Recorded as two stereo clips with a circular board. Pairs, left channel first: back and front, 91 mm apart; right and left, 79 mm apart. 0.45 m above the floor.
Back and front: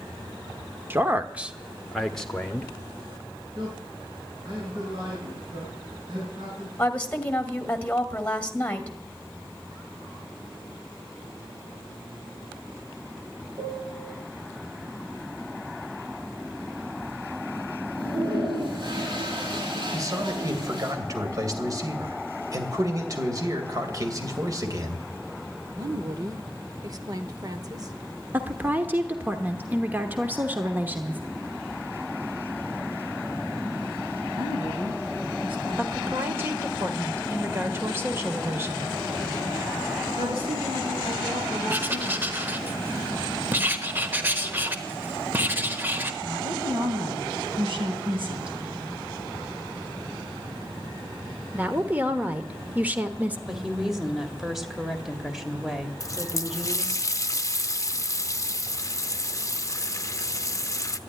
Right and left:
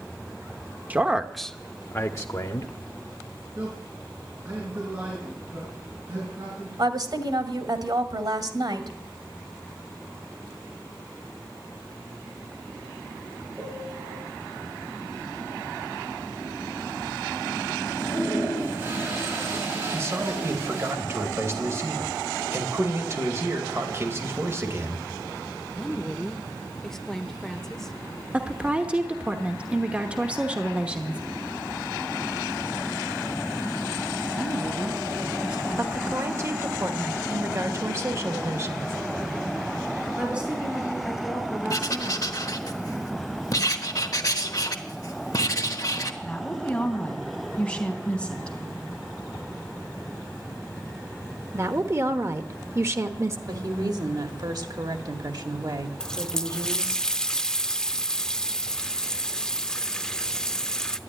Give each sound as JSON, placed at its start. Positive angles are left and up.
{"t": 0.9, "sound": "a man speaking", "azimuth_deg": 45, "distance_m": 0.8}
{"t": 3.5, "sound": "a man speaking", "azimuth_deg": 35, "distance_m": 5.0}
{"t": 6.8, "sound": "a woman speaking", "azimuth_deg": 110, "distance_m": 1.8}
{"t": 13.6, "sound": "a piano", "azimuth_deg": 35, "distance_m": 5.5}
{"t": 18.0, "sound": "a toilet flushing", "azimuth_deg": 35, "distance_m": 5.0}
{"t": 19.9, "sound": "a man speaking", "azimuth_deg": 45, "distance_m": 2.5}
{"t": 25.8, "sound": "a woman speaking", "azimuth_deg": -5, "distance_m": 1.1}
{"t": 28.3, "sound": "a woman speaking", "azimuth_deg": 40, "distance_m": 1.0}
{"t": 34.4, "sound": "a woman speaking", "azimuth_deg": 15, "distance_m": 3.0}
{"t": 35.8, "sound": "a woman speaking", "azimuth_deg": 55, "distance_m": 1.6}
{"t": 40.1, "sound": "a woman speaking", "azimuth_deg": 15, "distance_m": 7.0}
{"t": 41.7, "sound": "writing", "azimuth_deg": -65, "distance_m": 1.3}
{"t": 46.2, "sound": "a woman speaking", "azimuth_deg": -15, "distance_m": 3.0}
{"t": 51.5, "sound": "a woman speaking", "azimuth_deg": 65, "distance_m": 1.1}
{"t": 53.5, "sound": "a woman speaking", "azimuth_deg": 85, "distance_m": 1.7}
{"t": 56.0, "sound": "a running tap", "azimuth_deg": -165, "distance_m": 0.5}